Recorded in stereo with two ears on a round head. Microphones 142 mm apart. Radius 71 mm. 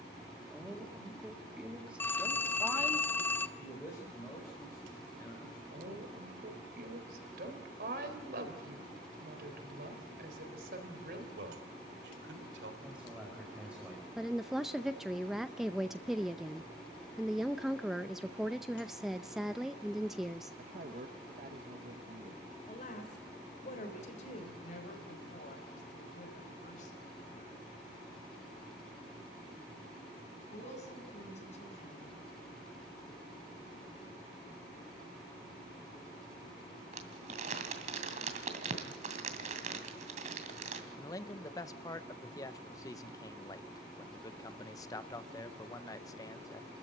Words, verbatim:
But in the flush of victory, wrath gave way to pity again, and the young conqueror is reported to have said sadly and in tears, "Alas, what are we to do?" Never before has the gift of mercy appeared. Little Simeon teaches him. In Lincoln, the best part of the theatrical season came late, when the good company stopped off there for one-night stands after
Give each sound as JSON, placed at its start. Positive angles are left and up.
{"t": 0.5, "sound": "a woman speaking", "side_deg": -10, "distance_m": 2.5}
{"t": 2.0, "sound": "a phone ringing", "side_deg": 15, "distance_m": 0.7}
{"t": 3.6, "sound": "a man speaking", "side_deg": 20, "distance_m": 4.0}
{"t": 5.7, "sound": "a woman speaking", "side_deg": -65, "distance_m": 4.0}
{"t": 11.3, "sound": "a man speaking", "side_deg": -85, "distance_m": 3.5}
{"t": 12.8, "sound": "a man speaking", "side_deg": -5, "distance_m": 4.5}
{"t": 14.2, "sound": "a woman speaking", "side_deg": 0, "distance_m": 0.6}
{"t": 20.6, "sound": "a man speaking", "side_deg": -55, "distance_m": 1.1}
{"t": 22.7, "sound": "a woman speaking", "side_deg": 50, "distance_m": 3.5}
{"t": 24.6, "sound": "a woman speaking", "side_deg": 55, "distance_m": 4.5}
{"t": 30.5, "sound": "a woman speaking", "side_deg": 45, "distance_m": 6.0}
{"t": 36.9, "sound": "crumpling", "side_deg": -50, "distance_m": 2.5}
{"t": 41.0, "sound": "a man speaking", "side_deg": 25, "distance_m": 0.8}